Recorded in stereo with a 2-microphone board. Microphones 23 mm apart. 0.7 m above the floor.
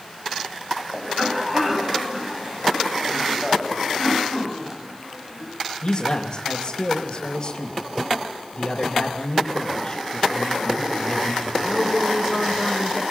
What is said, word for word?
These lamps had skill as well as strength. The other had only courage, which only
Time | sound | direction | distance
0.9 | a cough | 10° right (ahead or behind) | 6 m
5.8 | a man speaking | 25° left (ahead or behind) | 3 m
11.6 | a woman speaking | 20° right (ahead or behind) | 5.5 m